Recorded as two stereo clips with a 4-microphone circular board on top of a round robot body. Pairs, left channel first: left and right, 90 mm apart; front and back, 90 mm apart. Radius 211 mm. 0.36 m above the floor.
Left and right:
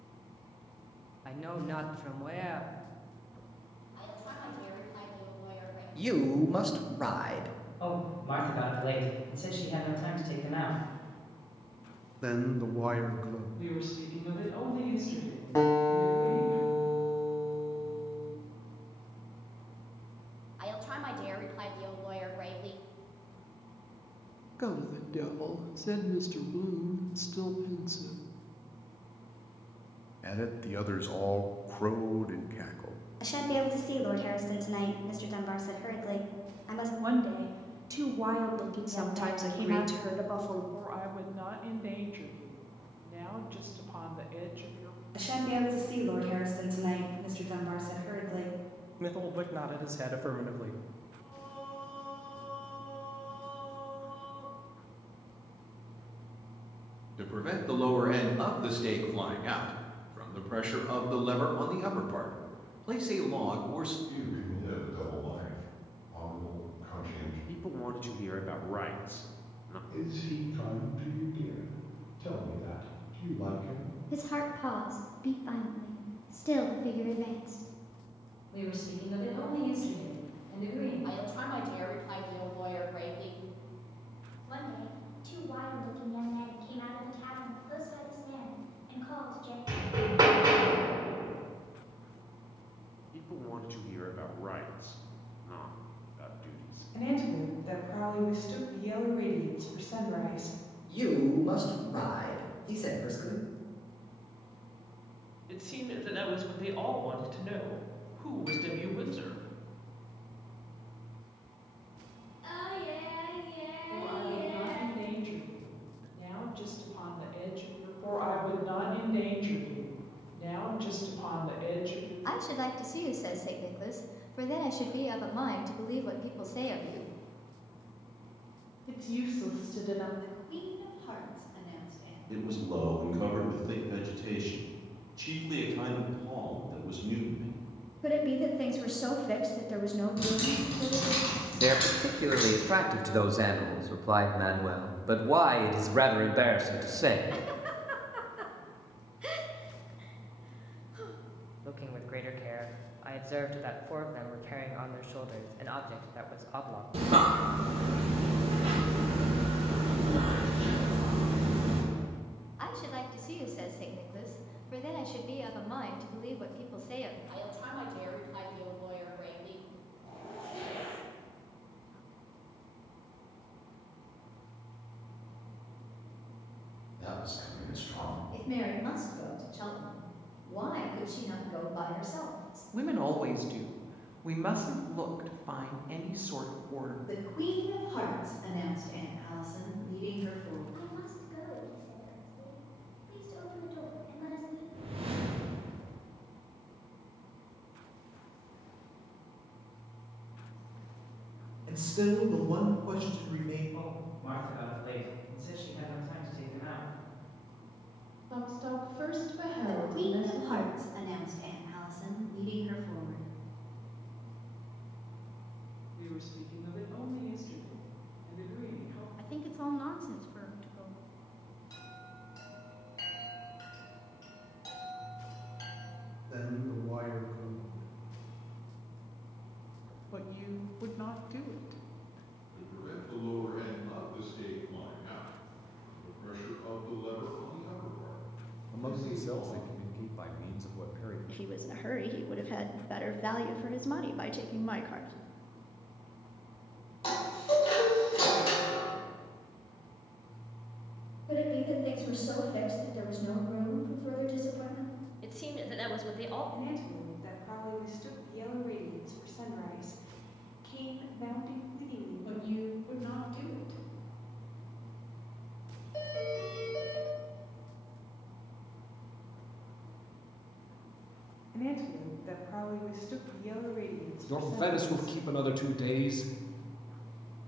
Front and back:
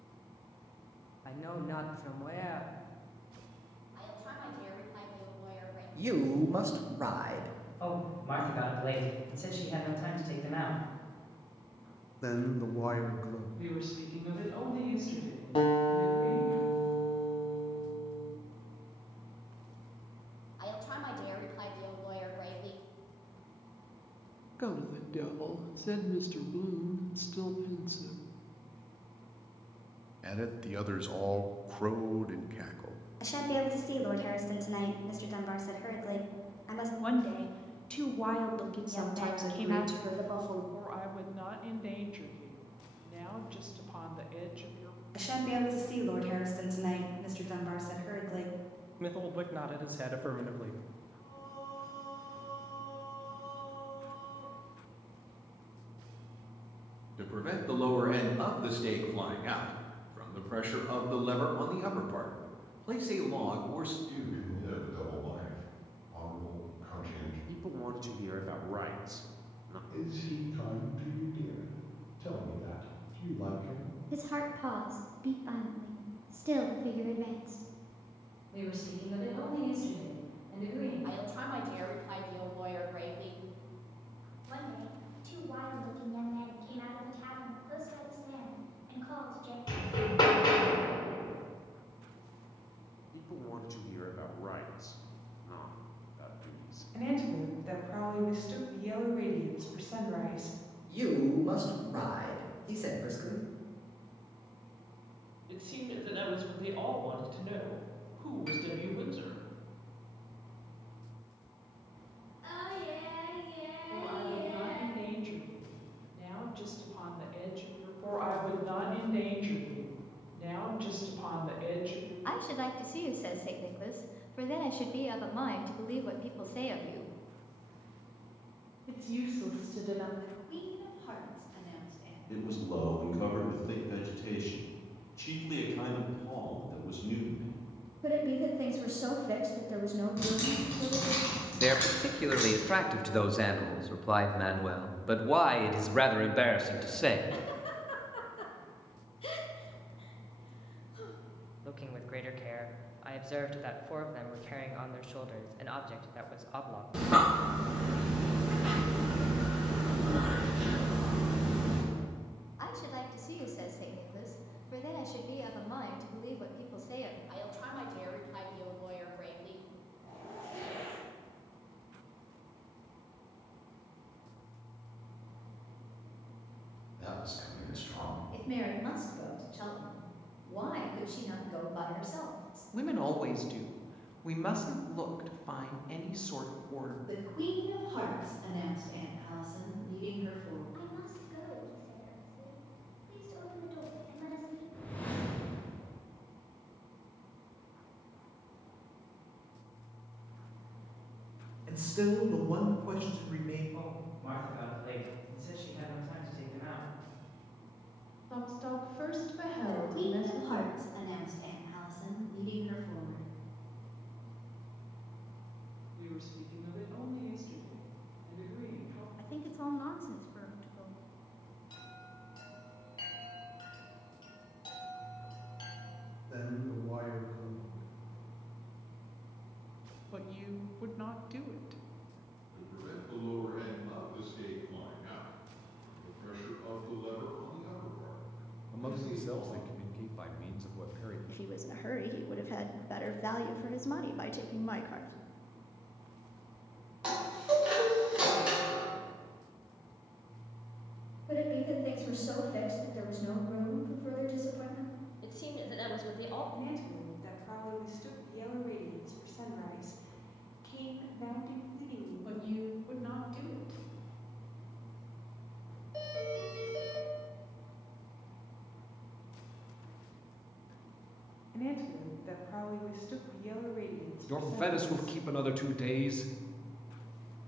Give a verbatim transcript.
I know not from where. I have tried, my dear, replied the old lawyer, but You must ride. Oh, Martha got up late and said she had no time to take them out. Then the wire glowed. We were speaking of it only yesterday, and agreeing. I'll try, my dear, replied the old lawyer gravely. Go to the devil, said Mister Bloom, still pensive. At it, the others all crowed and cackled. I shan't be able to see Lord Harrison tonight, Mister Dunbar said hurriedly. I must... One day, two wild-looking young men came out to herd the buffalo. For I would not endanger you, now just upon the edge of your... I shan't be able to see Lord Harrison tonight, Mister Dunbar said hurriedly. Smith Oldwick nodded his head affirmatively. To prevent the lower end of the stake flying out from the pressure of the lever on the upper part, place a log or... Few people live a double life. Honorable, conscientious. People want to hear about rights. Not... Is he kind to you, dear? Tell me that. Do you like him? His heart paused, beat violently. Still the figure advanced. We were speaking of it only yesterday, and agreeing. I'll try, my dear, replied the old lawyer gravely. One day, two wild-looking young men came out of a tavern close by the stand and called gently. People want to hear about rights, not about duties. An antelope that proudly mistook the yellow radiance for sunrise. You must ride, he said briskly. It seemed that that was what they all wanted to know. Who was W. Windsor? Oh yeah, yeah, For I would yeah. not endanger you, now just upon the edge of your... For I would not endanger you, now just upon the edge of your... I should like to see you, says Saint Nicholas, for then I should be of a mind to believe what people say of you. It's useless to deny. Queen of Hearts, announced Anne. It was low and covered with thick vegetation, chiefly a kind of palm that was new to me. Could it be that things were so fixed that there was no room for it? They are particularly attractive to those animals, replied Manuel, but why, it is rather embarrassing to say. Looking with greater care, I observed that four of them were carrying on their shoulders an object that was oblong. I should like to see you, says Saint Nicholas, for then I should be of a mind to believe what people say of you. I'll try, my dear, replied the old lawyer gravely. That was coming in strong. If Mary must go to Cheltenham, why could she not go by herself? Women always do. We mustn't look to find any sort of order. The Queen of Hearts, announced Aunt Allison, leading her forward. I must go, he said earnestly. Please open the door and let us leave. And still the one question remained. Oh, Martha got up late and said she had no time to take them out. Stop, stop, first beheld. The Queen of Hearts, announced Aunt Allison, leading her forward. We were speaking of it only yesterday, and agreeing how... I think it's all nonsense for her to go. Then the wire glowed. But you would not do it. To prevent the lower end of the stake flying out from the pressure of the lever on the upper part. Among themselves, they communicate by means of what Perry... If he was in a hurry, he would have had better value for his money by taking my cart. Could it be that things were so fixed that there was no room for further disappointment? It seemed that that was what they all... An antelope that proudly mistook the yellow radiance for sunrise came bounding fleetingly, but you would not do it. An antelope that proudly mistook the yellow radiance for sunrise. Your Venice will keep another two days.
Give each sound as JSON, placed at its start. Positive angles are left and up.
{"t": 1.2, "sound": "a man speaking", "azimuth_deg": -10, "distance_m": 0.9}
{"t": 4.0, "sound": "a woman speaking", "azimuth_deg": 105, "distance_m": 3.0}
{"t": 6.0, "sound": "a man speaking", "azimuth_deg": 175, "distance_m": 1.0}
{"t": 7.8, "sound": "a man speaking", "azimuth_deg": 70, "distance_m": 3.0}
{"t": 12.2, "sound": "a man speaking", "azimuth_deg": -20, "distance_m": 0.9}
{"t": 13.6, "sound": "a woman speaking", "azimuth_deg": 80, "distance_m": 3.0}
{"t": 15.6, "sound": "a guitar", "azimuth_deg": 25, "distance_m": 0.7}
{"t": 20.6, "sound": "a woman speaking", "azimuth_deg": -15, "distance_m": 1.3}
{"t": 24.6, "sound": "a woman speaking", "azimuth_deg": 50, "distance_m": 0.8}
{"t": 30.2, "sound": "a man speaking", "azimuth_deg": 110, "distance_m": 0.8}
{"t": 33.2, "sound": "a woman speaking", "azimuth_deg": 50, "distance_m": 1.3}
{"t": 37.0, "sound": "a woman speaking", "azimuth_deg": -75, "distance_m": 1.2}
{"t": 38.9, "sound": "a woman speaking", "azimuth_deg": -175, "distance_m": 1.4}
{"t": 40.7, "sound": "a woman speaking", "azimuth_deg": -120, "distance_m": 1.1}
{"t": 45.1, "sound": "a woman speaking", "azimuth_deg": -95, "distance_m": 1.4}
{"t": 49.0, "sound": "a man speaking", "azimuth_deg": -125, "distance_m": 1.0}
{"t": 51.2, "sound": "singing", "azimuth_deg": 20, "distance_m": 1.2}
{"t": 57.2, "sound": "a man speaking", "azimuth_deg": -150, "distance_m": 1.3}
{"t": 64.1, "sound": "a man speaking", "azimuth_deg": 80, "distance_m": 3.0}
{"t": 67.5, "sound": "a man speaking", "azimuth_deg": 150, "distance_m": 1.0}
{"t": 69.9, "sound": "a man speaking", "azimuth_deg": 60, "distance_m": 2.5}
{"t": 74.1, "sound": "a woman speaking", "azimuth_deg": 135, "distance_m": 0.9}
{"t": 78.5, "sound": "a woman speaking", "azimuth_deg": 80, "distance_m": 3.0}
{"t": 81.0, "sound": "a woman speaking", "azimuth_deg": 115, "distance_m": 1.8}
{"t": 84.5, "sound": "a woman speaking", "azimuth_deg": 120, "distance_m": 3.0}
{"t": 89.7, "sound": "hammering", "azimuth_deg": -45, "distance_m": 2.0}
{"t": 93.1, "sound": "a man speaking", "azimuth_deg": 30, "distance_m": 1.1}
{"t": 96.9, "sound": "a woman speaking", "azimuth_deg": 100, "distance_m": 2.5}
{"t": 100.9, "sound": "a man speaking", "azimuth_deg": 120, "distance_m": 2.5}
{"t": 105.5, "sound": "a woman speaking", "azimuth_deg": -175, "distance_m": 1.6}
{"t": 108.5, "sound": "a piano", "azimuth_deg": 85, "distance_m": 3.5}
{"t": 112.4, "sound": "singing", "azimuth_deg": 65, "distance_m": 3.5}
{"t": 113.9, "sound": "a woman speaking", "azimuth_deg": 85, "distance_m": 2.5}
{"t": 118.0, "sound": "a woman speaking", "azimuth_deg": 105, "distance_m": 2.5}
{"t": 122.2, "sound": "a woman speaking", "azimuth_deg": 60, "distance_m": 1.1}
{"t": 128.9, "sound": "a woman speaking", "azimuth_deg": 125, "distance_m": 1.2}
{"t": 130.2, "sound": "a woman speaking", "azimuth_deg": 70, "distance_m": 2.5}
{"t": 132.3, "sound": "a man speaking", "azimuth_deg": -50, "distance_m": 1.9}
{"t": 138.0, "sound": "a woman speaking", "azimuth_deg": 170, "distance_m": 1.3}
{"t": 140.2, "sound": "dripping", "azimuth_deg": 70, "distance_m": 3.0}
{"t": 141.6, "sound": "a man speaking", "azimuth_deg": -80, "distance_m": 0.9}
{"t": 147.3, "sound": "a giggle", "azimuth_deg": -10, "distance_m": 0.9}
{"t": 151.7, "sound": "a man speaking", "azimuth_deg": -110, "distance_m": 0.9}
{"t": 156.9, "sound": "breathing", "azimuth_deg": -100, "distance_m": 1.3}
{"t": 162.6, "sound": "a woman speaking", "azimuth_deg": 20, "distance_m": 1.4}
{"t": 167.3, "sound": "a woman speaking", "azimuth_deg": -95, "distance_m": 2.0}
{"t": 170.0, "sound": "a zipper", "azimuth_deg": 70, "distance_m": 3.0}
{"t": 177.0, "sound": "a man speaking", "azimuth_deg": 80, "distance_m": 3.0}
{"t": 178.3, "sound": "a woman speaking", "azimuth_deg": 75, "distance_m": 1.6}
{"t": 182.7, "sound": "a woman speaking", "azimuth_deg": -60, "distance_m": 1.2}
{"t": 187.1, "sound": "a woman speaking", "azimuth_deg": 140, "distance_m": 1.9}
{"t": 190.7, "sound": "a woman speaking", "azimuth_deg": 80, "distance_m": 2.5}
{"t": 194.7, "sound": "a whoosh", "azimuth_deg": -75, "distance_m": 0.8}
{"t": 201.7, "sound": "a man speaking", "azimuth_deg": -110, "distance_m": 2.0}
{"t": 203.7, "sound": "a man speaking", "azimuth_deg": 110, "distance_m": 3.5}
{"t": 208.3, "sound": "a woman speaking", "azimuth_deg": -80, "distance_m": 2.0}
{"t": 209.7, "sound": "a woman speaking", "azimuth_deg": -40, "distance_m": 2.5}
{"t": 216.0, "sound": "a woman speaking", "azimuth_deg": 135, "distance_m": 1.8}
{"t": 219.2, "sound": "a woman speaking", "azimuth_deg": 30, "distance_m": 1.0}
{"t": 221.7, "sound": "a chime", "azimuth_deg": 40, "distance_m": 1.9}
{"t": 226.3, "sound": "a man speaking", "azimuth_deg": -125, "distance_m": 2.0}
{"t": 230.1, "sound": "a woman speaking", "azimuth_deg": 95, "distance_m": 1.0}
{"t": 232.5, "sound": "a man speaking", "azimuth_deg": 100, "distance_m": 2.5}
{"t": 238.7, "sound": "a man speaking", "azimuth_deg": 70, "distance_m": 0.9}
{"t": 241.3, "sound": "a woman speaking", "azimuth_deg": 30, "distance_m": 0.9}
{"t": 247.0, "sound": "a chime", "azimuth_deg": 100, "distance_m": 2.5}
{"t": 251.3, "sound": "a woman speaking", "azimuth_deg": 65, "distance_m": 2.5}
{"t": 255.2, "sound": "a woman speaking", "azimuth_deg": 5, "distance_m": 1.4}
{"t": 256.5, "sound": "a woman speaking", "azimuth_deg": 50, "distance_m": 1.9}
{"t": 262.2, "sound": "a woman speaking", "azimuth_deg": 95, "distance_m": 3.0}
{"t": 265.9, "sound": "a doorbell", "azimuth_deg": 135, "distance_m": 2.5}
{"t": 271.5, "sound": "a woman speaking", "azimuth_deg": 50, "distance_m": 1.1}
{"t": 274.3, "sound": "a man speaking", "azimuth_deg": 75, "distance_m": 1.1}